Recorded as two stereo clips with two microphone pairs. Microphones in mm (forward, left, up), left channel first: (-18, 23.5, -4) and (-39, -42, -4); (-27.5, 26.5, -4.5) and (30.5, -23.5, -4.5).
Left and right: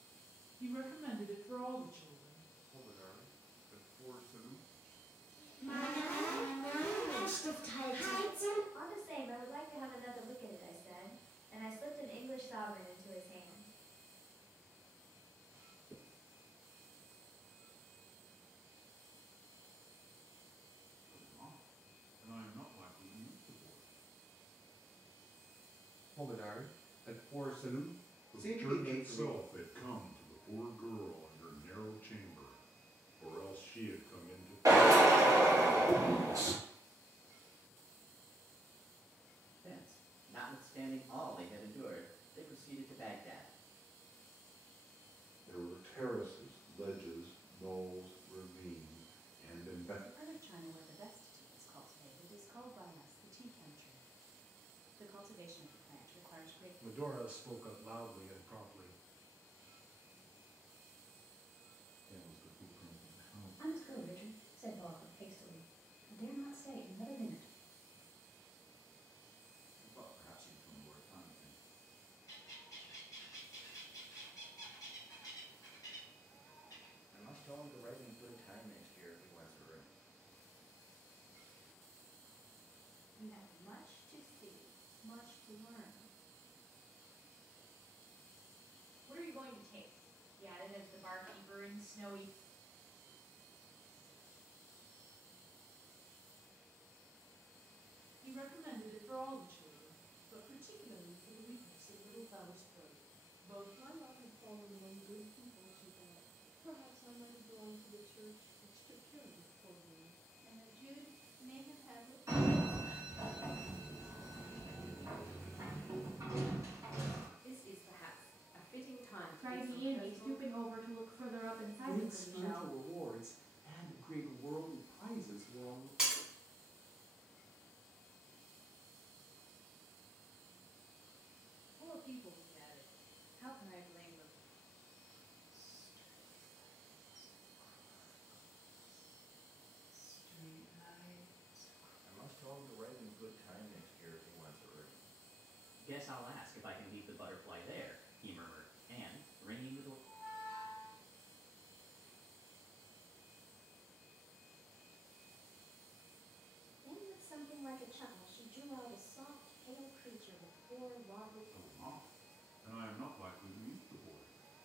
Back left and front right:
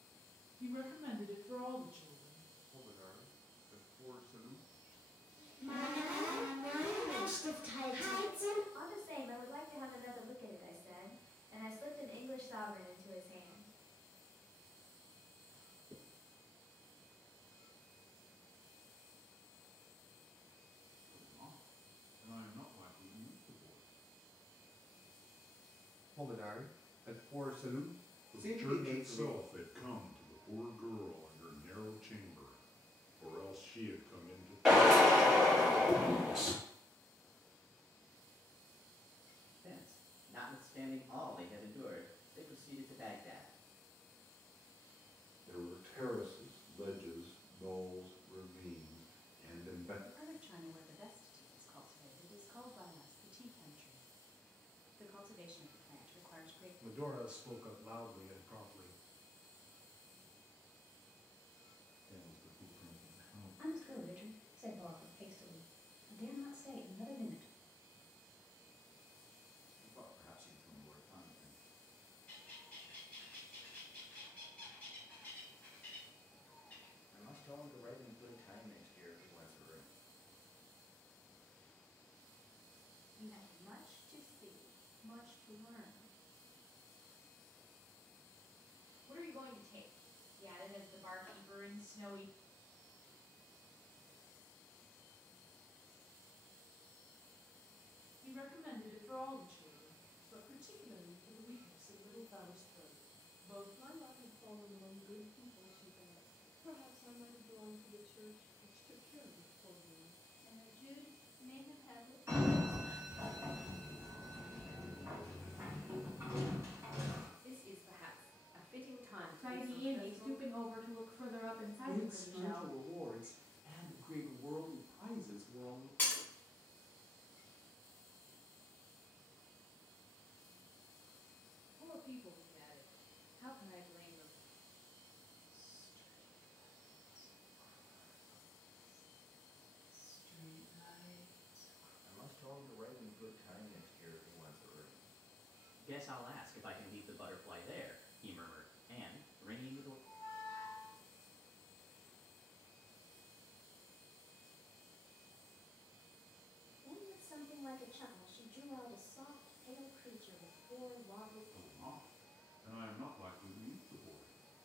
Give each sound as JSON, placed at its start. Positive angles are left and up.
{"t": 0.6, "sound": "a woman speaking", "azimuth_deg": -45, "distance_m": 0.8}
{"t": 2.7, "sound": "a man speaking", "azimuth_deg": -40, "distance_m": 0.7}
{"t": 4.7, "sound": "a cupboard door", "azimuth_deg": 20, "distance_m": 0.8}
{"t": 8.7, "sound": "a woman speaking", "azimuth_deg": -30, "distance_m": 1.6}
{"t": 15.5, "sound": "writing", "azimuth_deg": -55, "distance_m": 1.2}
{"t": 21.1, "sound": "a man speaking", "azimuth_deg": -55, "distance_m": 0.6}
{"t": 26.2, "sound": "a man speaking", "azimuth_deg": 5, "distance_m": 0.6}
{"t": 28.3, "sound": "a man speaking", "azimuth_deg": 45, "distance_m": 0.6}
{"t": 34.6, "sound": "a drill", "azimuth_deg": -125, "distance_m": 1.0}
{"t": 39.6, "sound": "a man speaking", "azimuth_deg": 5, "distance_m": 1.0}
{"t": 45.5, "sound": "a man speaking", "azimuth_deg": 30, "distance_m": 1.1}
{"t": 50.0, "sound": "a woman speaking", "azimuth_deg": -115, "distance_m": 0.7}
{"t": 56.8, "sound": "a man speaking", "azimuth_deg": -90, "distance_m": 0.7}
{"t": 62.1, "sound": "a man speaking", "azimuth_deg": -30, "distance_m": 1.7}
{"t": 63.6, "sound": "a woman speaking", "azimuth_deg": 30, "distance_m": 1.1}
{"t": 69.8, "sound": "a man speaking", "azimuth_deg": 15, "distance_m": 1.1}
{"t": 72.3, "sound": "a bird", "azimuth_deg": 70, "distance_m": 0.7}
{"t": 77.1, "sound": "a man speaking", "azimuth_deg": 120, "distance_m": 0.5}
{"t": 83.2, "sound": "a woman speaking", "azimuth_deg": 40, "distance_m": 1.2}
{"t": 89.1, "sound": "a woman speaking", "azimuth_deg": -20, "distance_m": 1.4}
{"t": 91.3, "sound": "tapping", "azimuth_deg": -170, "distance_m": 0.8}
{"t": 98.2, "sound": "a woman speaking", "azimuth_deg": -115, "distance_m": 1.0}
{"t": 103.8, "sound": "a woman speaking", "azimuth_deg": -125, "distance_m": 1.0}
{"t": 110.4, "sound": "a woman speaking", "azimuth_deg": -175, "distance_m": 0.7}
{"t": 112.3, "sound": "a sliding door", "azimuth_deg": -85, "distance_m": 0.9}
{"t": 117.4, "sound": "a woman speaking", "azimuth_deg": 20, "distance_m": 0.6}
{"t": 119.4, "sound": "a woman speaking", "azimuth_deg": -115, "distance_m": 1.3}
{"t": 121.8, "sound": "a woman speaking", "azimuth_deg": 25, "distance_m": 1.3}
{"t": 126.0, "sound": "breaking glass", "azimuth_deg": -175, "distance_m": 0.7}
{"t": 131.8, "sound": "a woman speaking", "azimuth_deg": 150, "distance_m": 1.0}
{"t": 135.5, "sound": "whispering", "azimuth_deg": 80, "distance_m": 0.7}
{"t": 142.0, "sound": "a man speaking", "azimuth_deg": -80, "distance_m": 1.1}
{"t": 145.8, "sound": "a man speaking", "azimuth_deg": -95, "distance_m": 0.6}
{"t": 150.0, "sound": "a squeak", "azimuth_deg": -30, "distance_m": 0.9}
{"t": 156.8, "sound": "a woman speaking", "azimuth_deg": -165, "distance_m": 0.8}
{"t": 161.5, "sound": "a man speaking", "azimuth_deg": -25, "distance_m": 1.7}